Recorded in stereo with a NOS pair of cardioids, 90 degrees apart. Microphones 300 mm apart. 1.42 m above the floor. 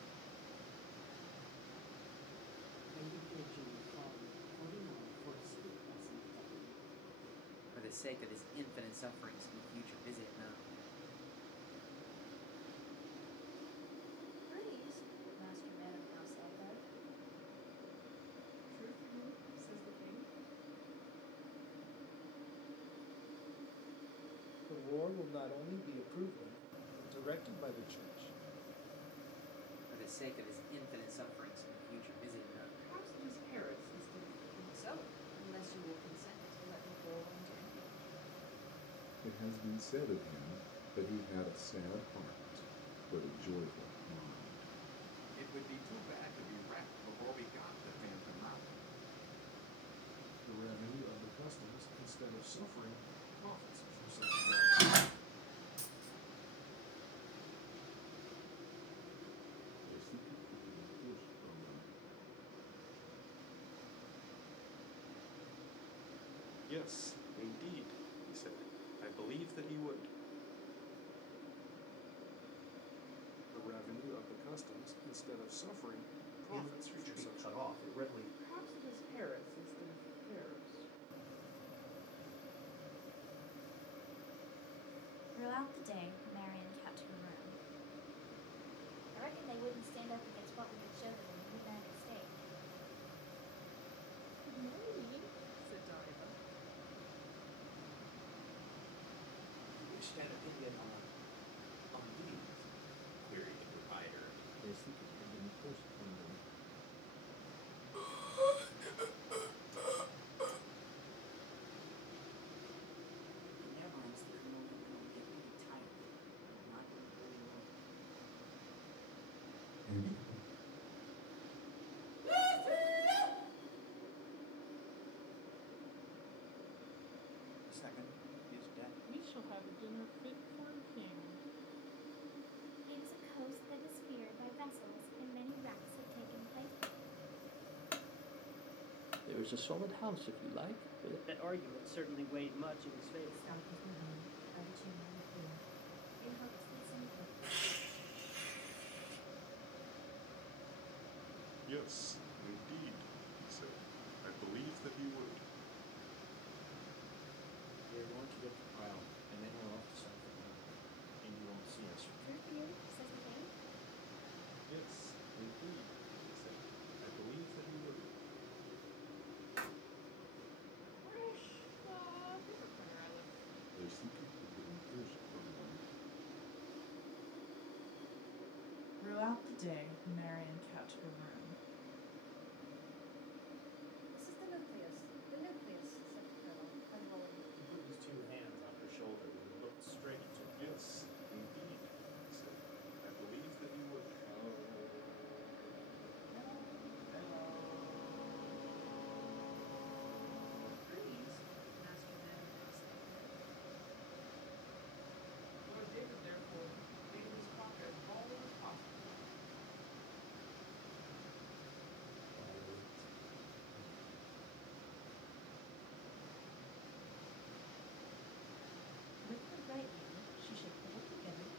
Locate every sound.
2.9 s a woman speaking: 15° right, 1.3 m
7.8 s a man speaking: 10° left, 0.9 m
14.5 s a woman speaking: 40° right, 3.5 m
18.7 s a woman speaking: 70° right, 2.5 m
24.7 s a man speaking: 15° left, 1.0 m
29.9 s a man speaking: 10° right, 1.1 m
32.8 s a woman speaking: 50° right, 2.5 m
34.6 s a woman speaking: 10° left, 1.4 m
39.2 s a man speaking: 30° left, 0.7 m
45.4 s a man speaking: 50° right, 1.7 m
50.5 s a man speaking: 50° right, 1.5 m
54.2 s a door slam: 45° right, 0.8 m
55.8 s a dropped coin: 35° right, 2 m
59.8 s a man speaking: 45° right, 1.4 m
66.7 s a man speaking: 5° left, 0.9 m
73.5 s a man speaking: 10° left, 0.8 m
76.5 s a man speaking: 15° right, 1.9 m
78.4 s a woman speaking: straight ahead, 1.2 m
85.4 s a woman speaking: 50° left, 0.9 m
89.2 s a woman speaking: 20° right, 3 m
94.5 s a woman speaking: 40° right, 0.5 m
99.7 s a man speaking: 30° right, 2.5 m
104.6 s a man speaking: straight ahead, 2 m
107.9 s breathing: 25° right, 2.5 m
113.6 s a man speaking: 65° right, 1.6 m
119.9 s breathing: 65° right, 2 m
122.2 s a scream: 65° right, 2.5 m
127.7 s a man speaking: 15° left, 1.1 m
129.1 s a woman speaking: 15° right, 0.6 m
132.9 s a woman speaking: 40° right, 1.1 m
136.8 s a clunk: 5° left, 0.8 m
139.3 s a man speaking: 15° right, 0.7 m
141.3 s a man speaking: 5° right, 0.7 m
143.3 s a woman speaking: 50° right, 3.5 m
147.4 s laughter: 50° right, 2 m
151.7 s a man speaking: 50° right, 0.8 m
157.9 s a man speaking: 5° left, 1.2 m
162.2 s a woman speaking: 60° left, 0.8 m
164.7 s a man speaking: 40° right, 0.6 m
169.6 s writing: 45° right, 1.1 m
171.0 s a woman speaking: 25° left, 0.8 m
173.7 s a man speaking: 20° right, 2 m
179.0 s a woman speaking: 40° left, 1.0 m
184.1 s a woman speaking: 35° right, 3 m
187.6 s a man speaking: 50° right, 2.5 m
190.6 s a man speaking: 40° right, 3 m
194.1 s singing: 35° left, 1.0 m
200.9 s a woman speaking: 50° right, 2.5 m
205.7 s a woman speaking: 50° right, 3.5 m
212.4 s a man speaking: 45° right, 2 m
219.2 s a woman speaking: 5° left, 1.4 m